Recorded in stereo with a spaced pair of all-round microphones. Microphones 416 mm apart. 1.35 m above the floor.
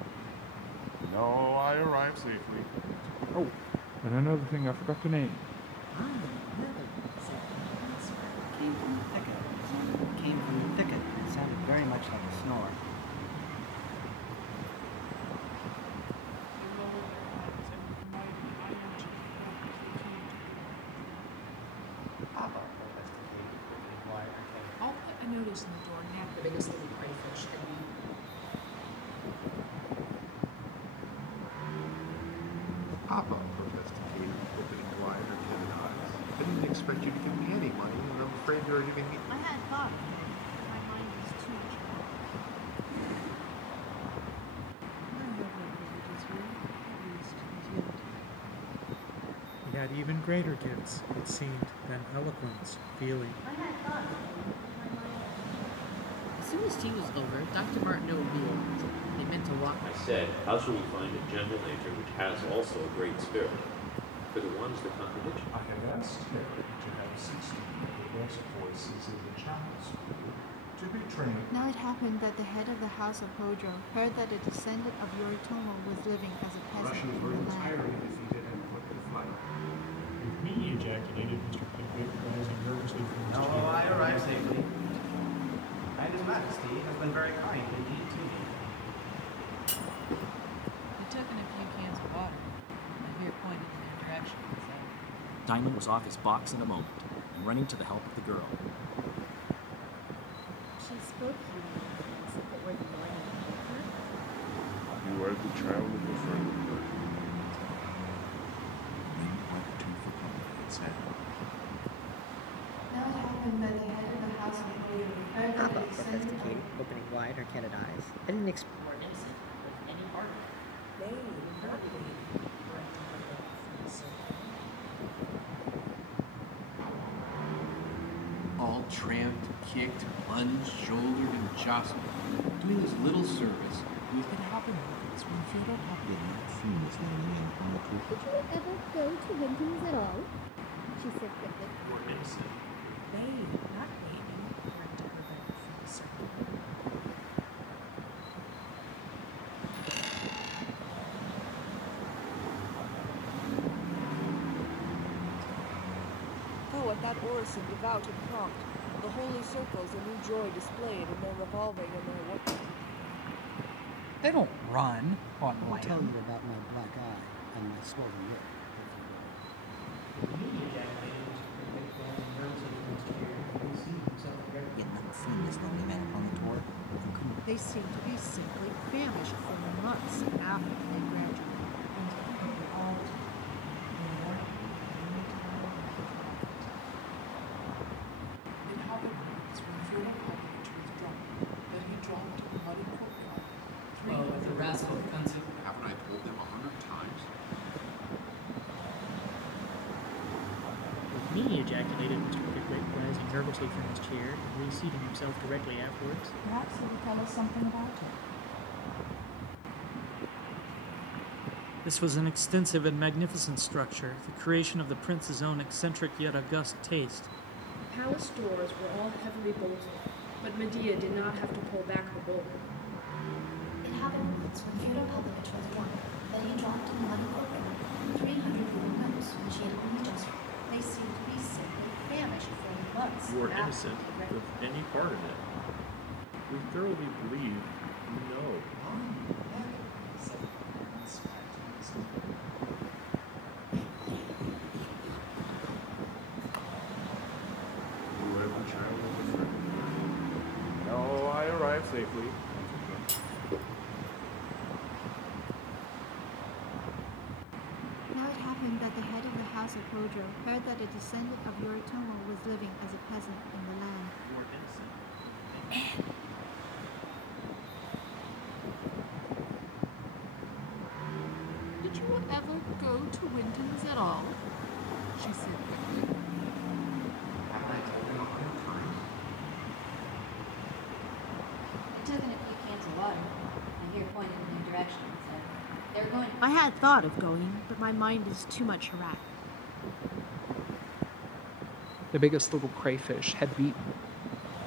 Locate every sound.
1.0 s a man speaking: 65° right (ahead or behind), 0.7 m; by 4.3 s 50° right (ahead or behind), 2.5 m
3.3 s a man speaking: 5° right (ahead or behind), 0.8 m
5.9 s a woman speaking: 30° left (ahead or behind), 1.5 m
8.5 s a man speaking: 55° right (ahead or behind), 3 m
10.2 s a man speaking: 60° left (ahead or behind), 0.8 m
16.6 s a woman speaking: 85° right, 1.3 m
22.3 s a man speaking: 80° left, 3.5 m
24.8 s a woman speaking: 40° right (ahead or behind), 1.8 m
26.4 s a woman speaking: 30° right (ahead or behind), 4 m
33.1 s a man speaking: 45° left (ahead or behind), 1.6 m
39.3 s a woman speaking: 50° right (ahead or behind), 1.9 m
42.8 s a drawer: 50° right (ahead or behind), 7.5 m
45.2 s a woman speaking: 25° right (ahead or behind), 1.6 m
49.6 s a man speaking: 30° left (ahead or behind), 0.8 m
53.5 s a woman speaking: centre (ahead or behind), 9.5 m
56.4 s a man speaking: 35° left (ahead or behind), 1.0 m
59.8 s a man speaking: centre (ahead or behind), 4.5 m
65.5 s a man speaking: 40° right (ahead or behind), 6.5 m
71.5 s a woman speaking: 45° left (ahead or behind), 0.8 m
76.7 s a man speaking: 55° left (ahead or behind), 7.5 m
80.2 s a man speaking: 15° right (ahead or behind), 5 m
83.2 s a man speaking: 40° right (ahead or behind), 8 m
89.7 s a clunk: 35° left (ahead or behind), 1.1 m
91.0 s a woman speaking: 65° right (ahead or behind), 1.5 m
95.5 s a man speaking: 50° left (ahead or behind), 0.6 m
100.8 s a woman speaking: 30° right (ahead or behind), 2.5 m
105.0 s a man speaking: centre (ahead or behind), 0.9 m
109.0 s a man speaking: 80° left, 1.3 m
112.9 s a woman speaking: 65° left (ahead or behind), 9.5 m
115.6 s a man speaking: 25° left (ahead or behind), 1.0 m
118.8 s a man speaking: 80° right, 3.5 m
121.0 s a woman speaking: 5° right (ahead or behind), 5 m
126.8 s an explosion: 50° right (ahead or behind), 1.5 m
128.6 s a man speaking: 55° left (ahead or behind), 1.9 m
134.3 s a woman speaking: 55° left (ahead or behind), 0.6 m
136.1 s a man speaking: 45° right (ahead or behind), 0.8 m
138.1 s a woman speaking: 20° left (ahead or behind), 0.6 m
141.8 s a man speaking: 60° right (ahead or behind), 5 m
143.1 s a woman speaking: 65° right (ahead or behind), 2 m
149.7 s a dropped coin: 70° left (ahead or behind), 6 m
156.7 s a woman speaking: 15° left (ahead or behind), 0.8 m
162.5 s a pop: 5° left (ahead or behind), 1.9 m
164.2 s a woman speaking: 80° right, 0.7 m
165.6 s a man speaking: 60° right (ahead or behind), 0.9 m
170.2 s a man speaking: 20° left (ahead or behind), 6 m
174.8 s a man speaking: 70° left (ahead or behind), 1.0 m
177.5 s a woman speaking: 45° left (ahead or behind), 0.7 m
181.9 s a woman speaking: 45° right (ahead or behind), 7 m
188.7 s a woman speaking: 65° right (ahead or behind), 4 m
194.1 s a man speaking: 75° left (ahead or behind), 5 m
195.5 s a man speaking: 45° right (ahead or behind), 3 m
201.1 s a man speaking: 30° left (ahead or behind), 1.1 m
206.4 s a woman speaking: 60° left (ahead or behind), 1.4 m
211.8 s a man speaking: 35° right (ahead or behind), 0.6 m
217.8 s a woman speaking: 25° right (ahead or behind), 3.5 m
223.8 s a woman speaking: 85° left, 6 m
230.7 s a woman speaking: 80° left, 4 m
233.3 s a man speaking: 30° right (ahead or behind), 1.8 m
238.8 s a woman speaking: 20° right (ahead or behind), 9 m
243.7 s footsteps: 5° left (ahead or behind), 1.4 m; by 247.2 s 60° right (ahead or behind), 3.5 m
246.5 s a camera shutter: 25° right (ahead or behind), 3.5 m
248.2 s a man speaking: 45° left (ahead or behind), 5 m
250.8 s a man speaking: 5° left (ahead or behind), 2 m
253.1 s a clunk: 15° right (ahead or behind), 1.3 m
258.1 s a woman speaking: 40° left (ahead or behind), 1.0 m
264.2 s a man speaking: 85° right, 1.5 m
265.7 s whispering: 65° right (ahead or behind), 1.3 m
271.8 s a woman speaking: 55° left (ahead or behind), 1.0 m
277.4 s a man speaking: 75° left (ahead or behind), 5.5 m
281.9 s a woman speaking: 55° right (ahead or behind), 3 m
286.4 s a woman speaking: 45° left (ahead or behind), 0.6 m
292.1 s a woman speaking: 5° right (ahead or behind), 0.6 m